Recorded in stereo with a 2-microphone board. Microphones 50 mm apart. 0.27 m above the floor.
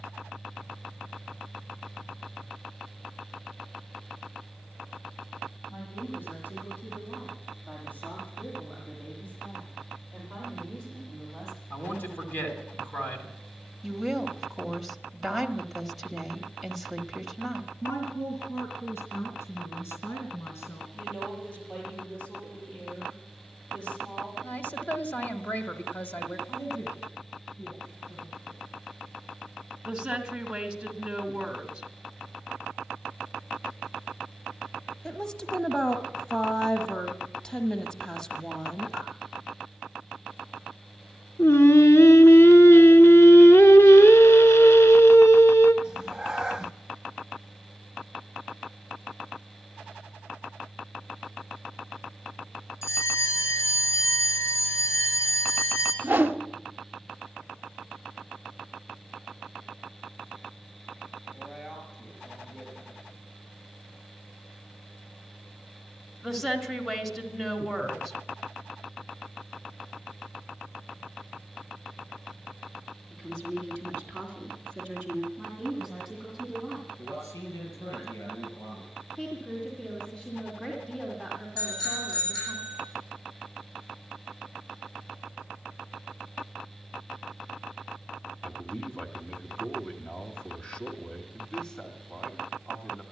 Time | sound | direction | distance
5.7 | a woman speaking | 50° left (ahead or behind) | 9.5 m
11.7 | a man speaking | 40° left (ahead or behind) | 2 m
13.8 | a woman speaking | centre (ahead or behind) | 1.1 m
17.8 | a woman speaking | 65° left (ahead or behind) | 3 m
20.9 | a woman speaking | 25° left (ahead or behind) | 5 m
24.4 | a woman speaking | 40° left (ahead or behind) | 1.3 m
26.5 | a woman speaking | 80° left | 7.5 m
29.8 | a woman speaking | 15° right (ahead or behind) | 1.8 m
35.0 | a woman speaking | 15° left (ahead or behind) | 1.0 m
41.4 | singing | 80° left | 0.9 m
45.8 | a cat meowing | 15° right (ahead or behind) | 0.6 m
52.8 | a bell | 75° left (ahead or behind) | 2.5 m
56.0 | a whoosh | 45° right (ahead or behind) | 0.7 m
61.3 | a woman speaking | 10° left (ahead or behind) | 5.5 m
66.2 | a woman speaking | centre (ahead or behind) | 1.2 m
73.1 | a woman speaking | 15° left (ahead or behind) | 2.5 m
75.4 | a woman speaking | 10° left (ahead or behind) | 10 m
77.0 | a man speaking | 75° left (ahead or behind) | 4.5 m
79.2 | a woman speaking | 20° left (ahead or behind) | 2.5 m
81.6 | a bicycle bell | 15° left (ahead or behind) | 8 m
88.4 | a man speaking | 20° left (ahead or behind) | 1.7 m
91.3 | a man speaking | 15° left (ahead or behind) | 1.6 m